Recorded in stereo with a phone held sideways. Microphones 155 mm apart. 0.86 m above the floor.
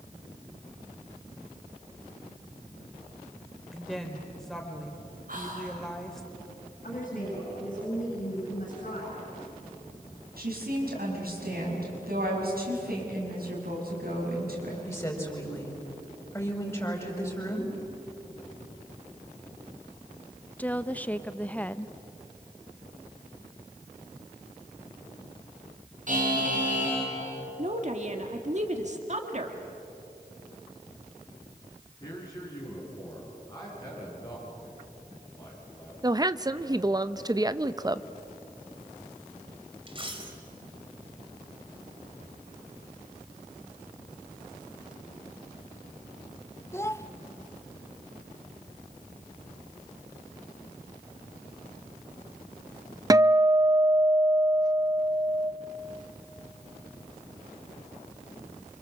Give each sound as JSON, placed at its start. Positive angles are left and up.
{"t": 3.7, "sound": "a woman speaking", "side_deg": 0, "distance_m": 3.5}
{"t": 5.3, "sound": "whispering", "side_deg": -65, "distance_m": 4.0}
{"t": 6.8, "sound": "a woman speaking", "side_deg": 55, "distance_m": 8.0}
{"t": 10.4, "sound": "a woman speaking", "side_deg": -75, "distance_m": 7.0}
{"t": 14.8, "sound": "a woman speaking", "side_deg": 15, "distance_m": 5.0}
{"t": 20.6, "sound": "a woman speaking", "side_deg": 10, "distance_m": 0.7}
{"t": 26.1, "sound": "a buzzer", "side_deg": -55, "distance_m": 6.0}
{"t": 27.6, "sound": "a woman speaking", "side_deg": -50, "distance_m": 1.6}
{"t": 32.0, "sound": "a man speaking", "side_deg": 25, "distance_m": 9.5}
{"t": 36.0, "sound": "a woman speaking", "side_deg": -25, "distance_m": 0.6}
{"t": 39.9, "sound": "a dropped coin", "side_deg": -35, "distance_m": 2.5}
{"t": 46.7, "sound": "a child speaking", "side_deg": 15, "distance_m": 0.6}
{"t": 53.1, "sound": "a guitar", "side_deg": -25, "distance_m": 0.7}